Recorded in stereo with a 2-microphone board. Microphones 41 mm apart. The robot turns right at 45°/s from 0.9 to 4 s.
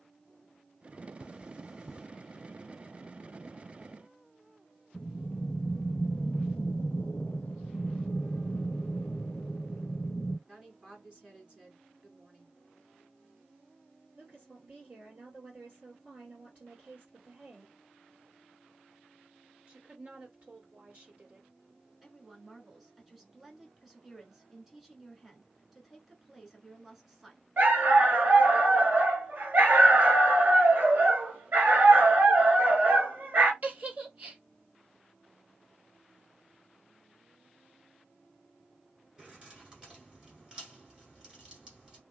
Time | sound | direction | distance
1.2 | cutlery clinking | 30° right (ahead or behind) | 0.9 m
4.9 | breathing | 75° left (ahead or behind) | 0.7 m
10.5 | a woman speaking | 35° right (ahead or behind) | 2 m
14.2 | a woman speaking | 45° right (ahead or behind) | 2.5 m
19.7 | a woman speaking | 50° right (ahead or behind) | 2 m
22.0 | a woman speaking | 10° right (ahead or behind) | 1.4 m
27.6 | a dog barking | 55° right (ahead or behind) | 1.0 m
33.6 | a giggle | 45° right (ahead or behind) | 1.0 m
39.2 | keys jangling | 25° right (ahead or behind) | 1.5 m